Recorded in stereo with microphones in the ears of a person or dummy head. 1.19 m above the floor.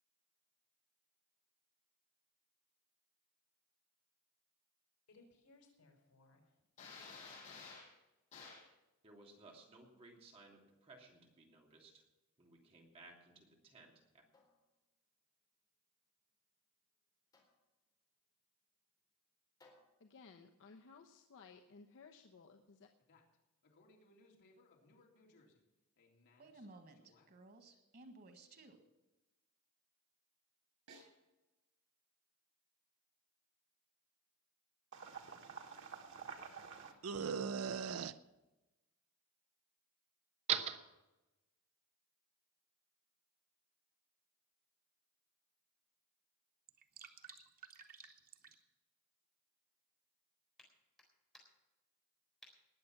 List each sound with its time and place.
5.1 s a woman speaking: 85° left, 4 m; by 6.7 s 90° left, 4.5 m
6.8 s a gunshot: 40° left (ahead or behind), 7.5 m
9.0 s a man speaking: 35° right (ahead or behind), 3 m
14.3 s a cupboard door: 20° left (ahead or behind), 4 m
20.0 s a woman speaking: 65° left (ahead or behind), 1.0 m
23.0 s a man speaking: 60° left (ahead or behind), 3.5 m
26.4 s a woman speaking: 50° right (ahead or behind), 1.6 m
30.9 s a snare drum: 80° right, 6 m
34.9 s boiling: 65° right (ahead or behind), 1.5 m
37.0 s a scream: 70° right (ahead or behind), 0.5 m
40.5 s a door slam: 40° right (ahead or behind), 1.1 m
46.7 s dripping: 45° right (ahead or behind), 0.9 m
50.6 s a clap: centre (ahead or behind), 4 m